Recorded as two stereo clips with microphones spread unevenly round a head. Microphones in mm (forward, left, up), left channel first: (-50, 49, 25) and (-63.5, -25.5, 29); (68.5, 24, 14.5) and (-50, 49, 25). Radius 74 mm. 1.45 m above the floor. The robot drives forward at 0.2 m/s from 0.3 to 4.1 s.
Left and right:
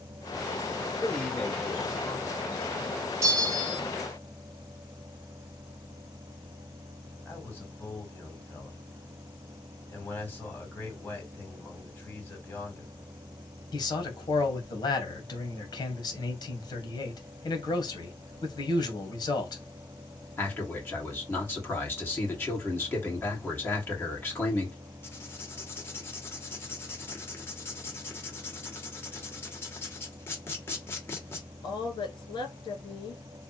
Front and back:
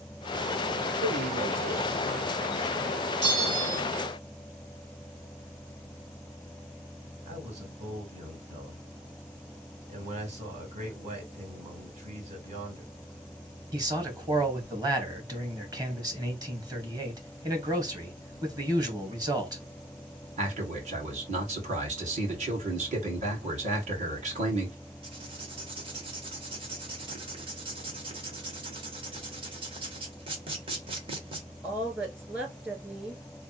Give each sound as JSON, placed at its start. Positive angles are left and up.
{"t": 1.0, "sound": "a man speaking", "azimuth_deg": 145, "distance_m": 1.2}
{"t": 3.2, "sound": "a bell", "azimuth_deg": -145, "distance_m": 1.7}
{"t": 7.2, "sound": "a man speaking", "azimuth_deg": 140, "distance_m": 2.5}
{"t": 13.7, "sound": "a man speaking", "azimuth_deg": 110, "distance_m": 1.6}
{"t": 20.4, "sound": "a man speaking", "azimuth_deg": 140, "distance_m": 1.9}
{"t": 25.0, "sound": "writing", "azimuth_deg": 135, "distance_m": 1.4}
{"t": 31.6, "sound": "a woman speaking", "azimuth_deg": 100, "distance_m": 2.0}